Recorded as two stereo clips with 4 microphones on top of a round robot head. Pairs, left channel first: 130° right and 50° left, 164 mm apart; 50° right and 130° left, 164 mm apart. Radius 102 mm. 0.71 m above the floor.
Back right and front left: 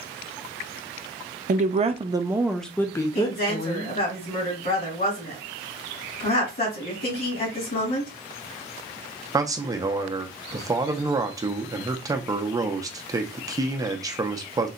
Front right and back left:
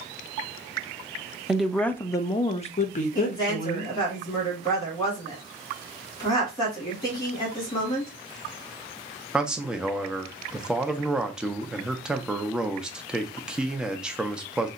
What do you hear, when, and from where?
1.5 s a woman speaking: 45° left, 0.7 m; by 4.0 s 85° right, 1.0 m
3.1 s a woman speaking: 115° right, 2 m
9.3 s a man speaking: 55° left, 0.6 m